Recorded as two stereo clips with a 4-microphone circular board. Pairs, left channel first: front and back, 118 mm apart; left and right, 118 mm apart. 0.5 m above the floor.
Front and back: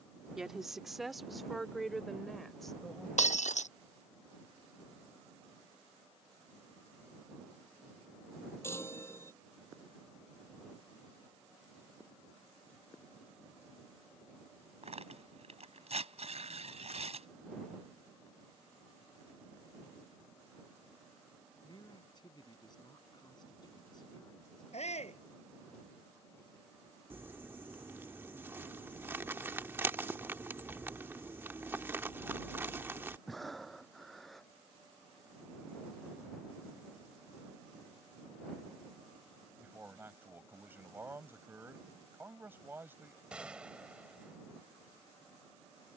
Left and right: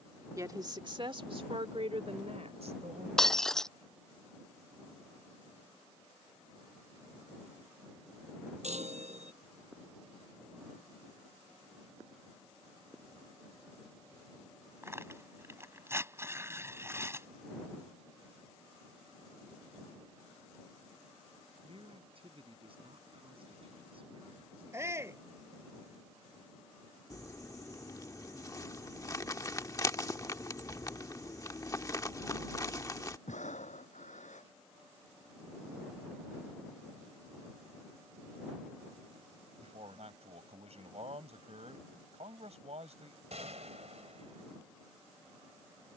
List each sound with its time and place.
0.4 s a woman speaking: 100° right; by 3.1 s 85° right
3.2 s breaking glass: 5° left
8.6 s a chime: 70° right
14.8 s tearing paper: 160° right
21.6 s a man speaking: 50° right
24.7 s a shout: 25° right
27.1 s crumpling: 125° left
33.3 s breathing: 90° left
39.6 s a man speaking: 110° right
43.3 s a gunshot: 100° right